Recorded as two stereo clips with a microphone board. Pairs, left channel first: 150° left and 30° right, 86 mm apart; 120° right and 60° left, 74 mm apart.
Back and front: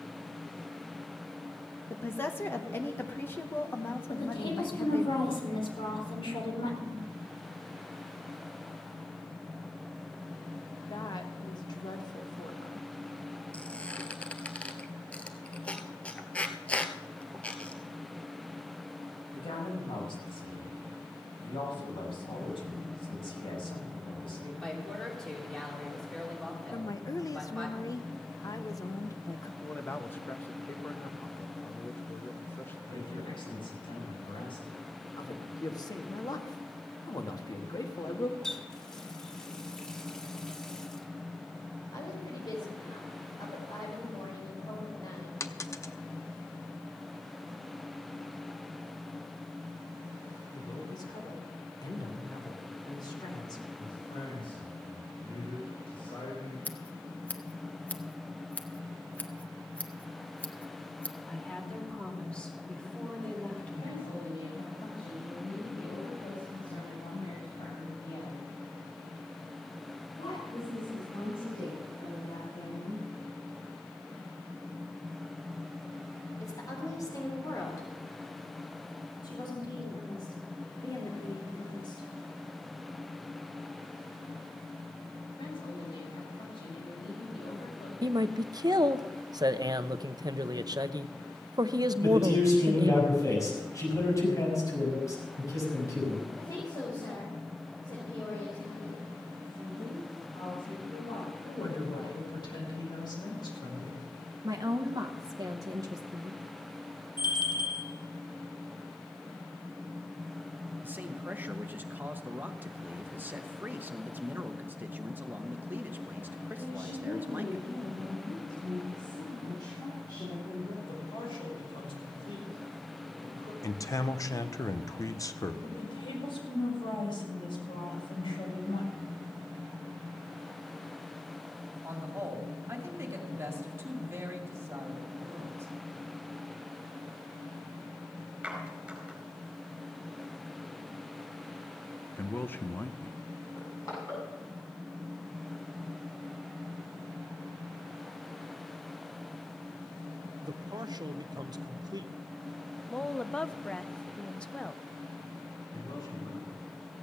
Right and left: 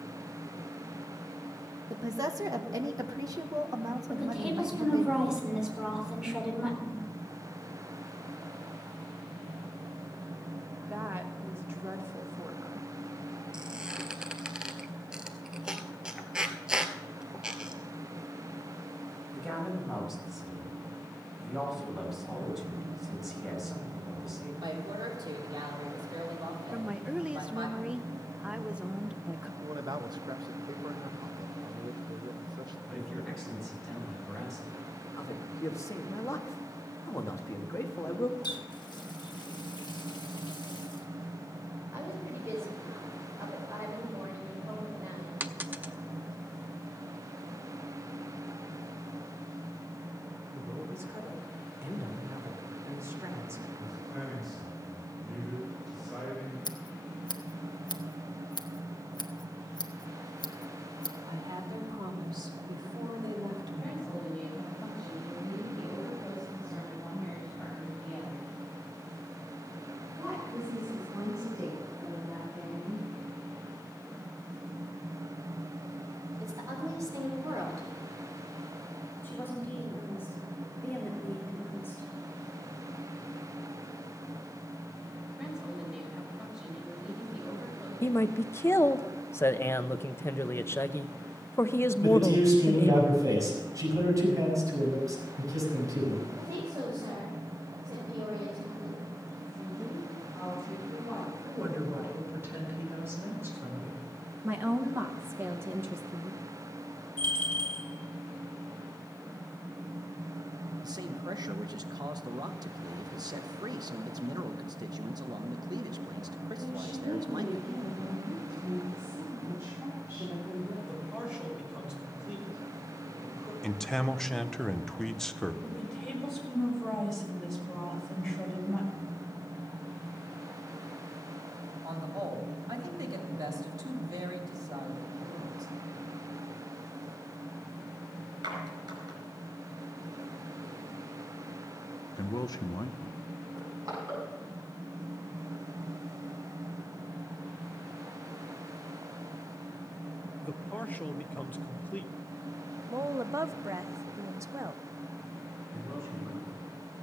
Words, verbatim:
The possessor of any appreciable amount of money. We came us from the rice in this broth and shredded mutton. That was dreadful for her. The gammon loves the sea. The author loves poetry since he has something of the sea. By a quarter of two, the gallery was fairly well filled. From my earliest memory, I was owned by couple. What about with scraps of paper in her pocket on which were written such things? If your Excellency tell me for asking, I think you have saved my life. I will not be ungrateful, I will. I was pretty busy. Up at five in the morning and home at nine. The road was covered, and then covered, and the strands. Thanks. Music, society. I had their promise before they left me. What is Missus going to do for that family? It's the ugliest thing in the world. She wasn't being witnessed. Vehemently witnessed. He might be killed, said Anne, looking tenderly at Shaggy, for he is mortal. The tears streamed down her face. She put her two hands to her lips and kissed them too. I think so, sir, said Peoria tenderly. I'll treat you well. I wonder why you pretend he knows next from you. My own thoughts failed to interest me. The same pressure which has caused the rock to cleave has set free some of its mineral constituents along the cleavage planes to crystallize there as mica. In tam o' shanter and tweed skirt. A tablespoon of rice in this broth and shredded mutton. On the whole, I think they get the best of two very desirable foods. And will she mind? The partial becomes complete. Mole above breath means well.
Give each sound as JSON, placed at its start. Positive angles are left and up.
{"t": 1.9, "sound": "a woman speaking", "azimuth_deg": 90, "distance_m": 1.2}
{"t": 4.1, "sound": "a woman speaking", "azimuth_deg": 140, "distance_m": 4.0}
{"t": 10.9, "sound": "a woman speaking", "azimuth_deg": 120, "distance_m": 1.5}
{"t": 13.5, "sound": "a squeak", "azimuth_deg": 115, "distance_m": 1.1}
{"t": 19.3, "sound": "a woman speaking", "azimuth_deg": 145, "distance_m": 5.0}
{"t": 24.6, "sound": "a woman speaking", "azimuth_deg": 70, "distance_m": 4.0}
{"t": 26.7, "sound": "a woman speaking", "azimuth_deg": 135, "distance_m": 0.6}
{"t": 29.6, "sound": "a man speaking", "azimuth_deg": 85, "distance_m": 0.9}
{"t": 32.9, "sound": "a man speaking", "azimuth_deg": 155, "distance_m": 9.0}
{"t": 35.2, "sound": "a man speaking", "azimuth_deg": -165, "distance_m": 1.3}
{"t": 38.4, "sound": "a running tap", "azimuth_deg": -125, "distance_m": 1.5}
{"t": 41.9, "sound": "a woman speaking", "azimuth_deg": 115, "distance_m": 5.0}
{"t": 45.4, "sound": "a dropped coin", "azimuth_deg": 115, "distance_m": 0.6}
{"t": 50.5, "sound": "a man speaking", "azimuth_deg": 115, "distance_m": 3.0}
{"t": 53.8, "sound": "a man speaking", "azimuth_deg": 150, "distance_m": 5.5}
{"t": 56.6, "sound": "scissors", "azimuth_deg": -140, "distance_m": 1.1}
{"t": 61.3, "sound": "a woman speaking", "azimuth_deg": 75, "distance_m": 3.0}
{"t": 63.8, "sound": "a woman speaking", "azimuth_deg": 165, "distance_m": 6.0}
{"t": 70.2, "sound": "a woman speaking", "azimuth_deg": 130, "distance_m": 7.5}
{"t": 76.4, "sound": "a woman speaking", "azimuth_deg": 105, "distance_m": 3.0}
{"t": 79.2, "sound": "a woman speaking", "azimuth_deg": 180, "distance_m": 3.0}
{"t": 85.4, "sound": "a woman speaking", "azimuth_deg": 145, "distance_m": 4.5}
{"t": 88.0, "sound": "a man speaking", "azimuth_deg": -65, "distance_m": 0.7}
{"t": 92.0, "sound": "a man speaking", "azimuth_deg": 100, "distance_m": 6.0}
{"t": 96.4, "sound": "a woman speaking", "azimuth_deg": 110, "distance_m": 4.0}
{"t": 99.4, "sound": "a woman speaking", "azimuth_deg": 150, "distance_m": 9.0}
{"t": 101.4, "sound": "a woman speaking", "azimuth_deg": 120, "distance_m": 5.0}
{"t": 104.4, "sound": "a woman speaking", "azimuth_deg": 10, "distance_m": 1.0}
{"t": 107.2, "sound": "a bell", "azimuth_deg": 170, "distance_m": 4.0}
{"t": 110.8, "sound": "a man speaking", "azimuth_deg": 40, "distance_m": 1.1}
{"t": 116.6, "sound": "a woman speaking", "azimuth_deg": 115, "distance_m": 3.0}
{"t": 120.8, "sound": "a man speaking", "azimuth_deg": 140, "distance_m": 6.0}
{"t": 123.6, "sound": "a man speaking", "azimuth_deg": 160, "distance_m": 0.8}
{"t": 125.6, "sound": "a woman speaking", "azimuth_deg": 155, "distance_m": 5.5}
{"t": 131.8, "sound": "a man speaking", "azimuth_deg": 30, "distance_m": 2.5}
{"t": 138.4, "sound": "a clap", "azimuth_deg": 45, "distance_m": 5.0}
{"t": 142.2, "sound": "a man speaking", "azimuth_deg": -145, "distance_m": 0.5}
{"t": 143.6, "sound": "crushing", "azimuth_deg": 100, "distance_m": 7.0}
{"t": 150.4, "sound": "a man speaking", "azimuth_deg": -55, "distance_m": 0.6}
{"t": 152.9, "sound": "a woman speaking", "azimuth_deg": 80, "distance_m": 0.5}
{"t": 155.7, "sound": "a man speaking", "azimuth_deg": 120, "distance_m": 10.0}